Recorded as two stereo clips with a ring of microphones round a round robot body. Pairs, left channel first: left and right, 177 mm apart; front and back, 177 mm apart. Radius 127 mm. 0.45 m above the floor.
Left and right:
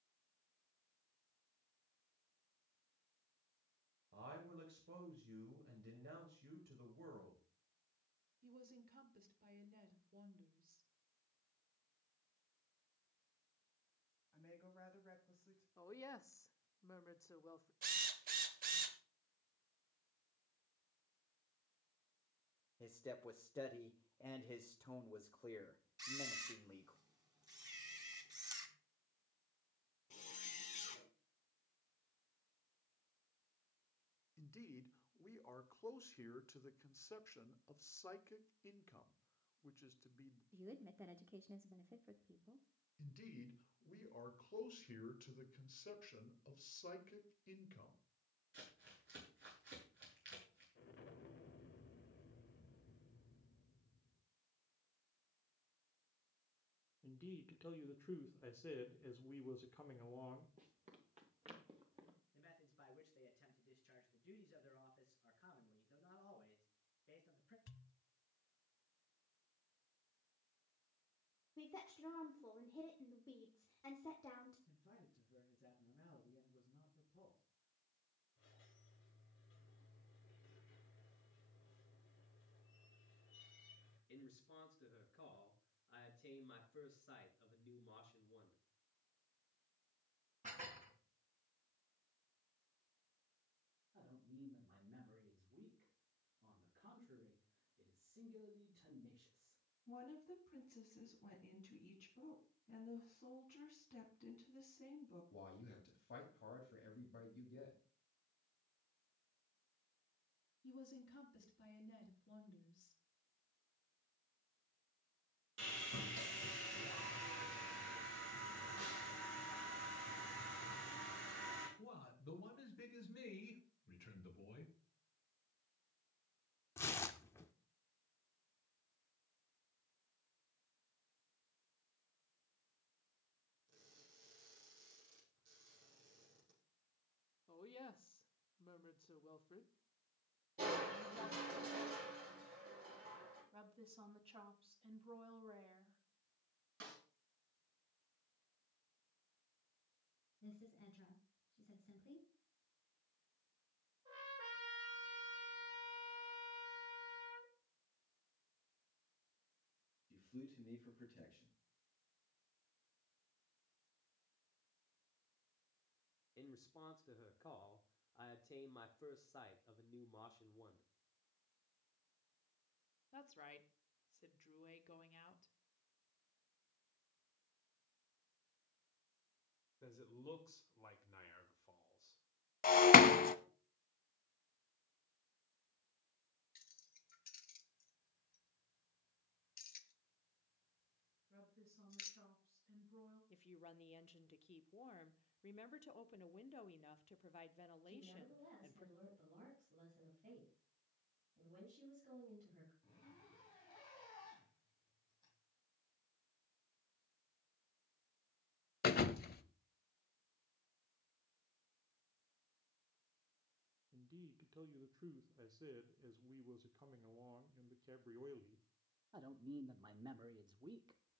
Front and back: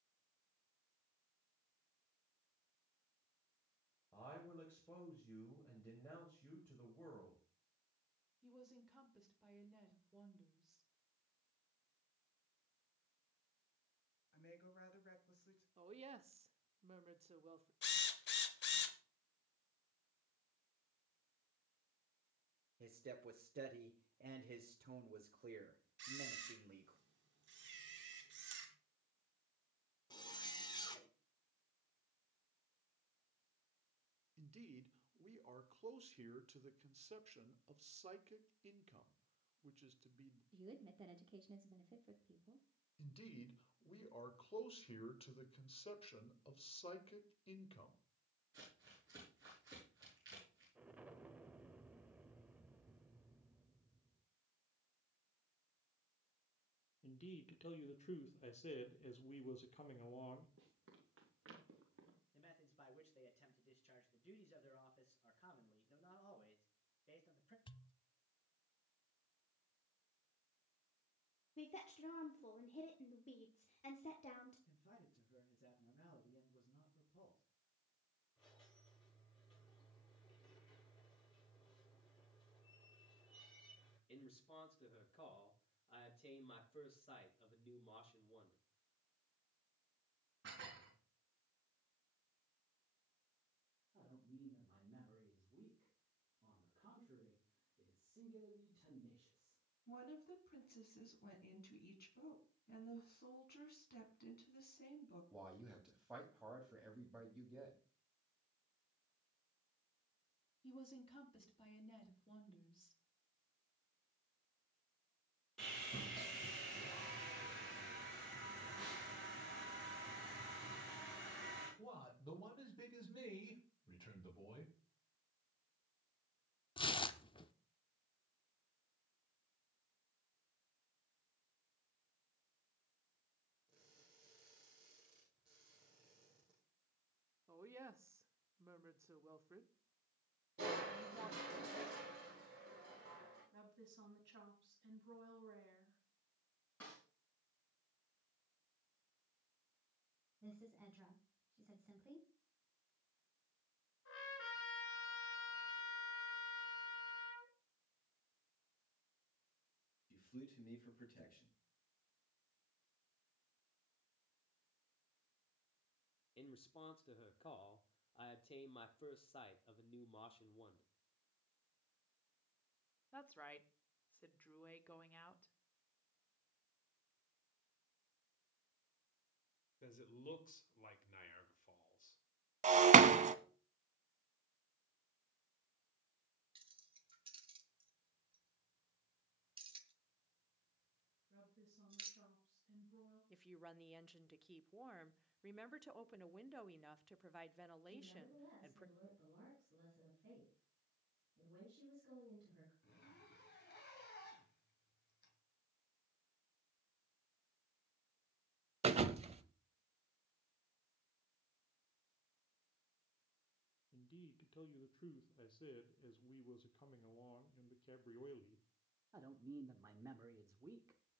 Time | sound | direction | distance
4.1 | a man speaking | 80° right | 3 m
8.4 | a woman speaking | 90° right | 1.8 m
14.3 | a woman speaking | 10° left | 3 m
15.8 | a woman speaking | 155° left | 0.9 m
17.8 | a drill | 35° right | 0.6 m
22.8 | a man speaking | 160° left | 1.2 m
26.0 | a camera shutter | 160° right | 3 m
30.1 | a zipper | 60° left | 1.2 m
34.4 | a man speaking | 155° left | 1.4 m
40.5 | a woman speaking | 155° right | 1.2 m
43.0 | a man speaking | 50° left | 2 m
48.5 | crumpling | 105° right | 7 m
50.8 | an explosion | 100° left | 1.2 m
57.0 | a man speaking | 20° left | 1.1 m
60.6 | running footsteps | 135° right | 3.5 m
62.3 | a man speaking | 55° left | 5 m
67.7 | a pop | 65° left | 0.7 m
71.6 | a woman speaking | 25° left | 1.4 m
74.7 | a man speaking | 35° left | 5 m
78.4 | a squeak | 65° left | 6.5 m
84.1 | a man speaking | 55° left | 5.5 m
90.4 | dishes clattering | 135° right | 4 m
93.9 | a man speaking | 110° right | 8.5 m
99.9 | a woman speaking | 30° left | 4 m
105.3 | a man speaking | 95° left | 2.5 m
110.6 | a woman speaking | 55° left | 6.5 m
115.6 | sawing | 90° right | 4.5 m
121.8 | a man speaking | 60° left | 3 m
126.8 | tearing paper | 30° left | 0.7 m
133.7 | crushing | 95° right | 5.5 m
137.5 | a woman speaking | 115° left | 1.0 m
140.6 | crushing | 125° right | 9.5 m
143.5 | a woman speaking | 145° right | 3 m
146.8 | a snare drum | 85° right | 6 m
150.4 | a woman speaking | 100° left | 3.5 m
154.1 | a trumpet | 15° right | 2.5 m
160.1 | a man speaking | 35° left | 4.5 m
166.4 | a man speaking | 30° left | 0.8 m
173.1 | a woman speaking | 75° left | 1.1 m
179.8 | a man speaking | 20° left | 1.9 m
182.6 | breaking glass | 130° left | 0.9 m
186.6 | keys jangling | 120° left | 1.2 m
191.3 | a woman speaking | 115° right | 6 m
193.3 | a woman speaking | 90° left | 0.9 m
197.9 | a woman speaking | 130° right | 10 m
202.8 | a zipper | 20° left | 2.5 m
208.8 | a thud | 125° left | 0.9 m
213.9 | a man speaking | 40° right | 0.8 m
219.1 | a man speaking | 125° right | 0.8 m